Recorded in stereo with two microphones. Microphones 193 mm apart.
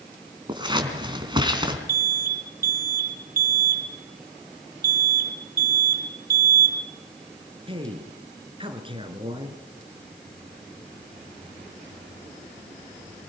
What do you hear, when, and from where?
0.5 s scissors: 25° right (ahead or behind), 3 m
1.9 s an alarm: 45° right (ahead or behind), 1.4 m
7.7 s a man speaking: 25° right (ahead or behind), 3 m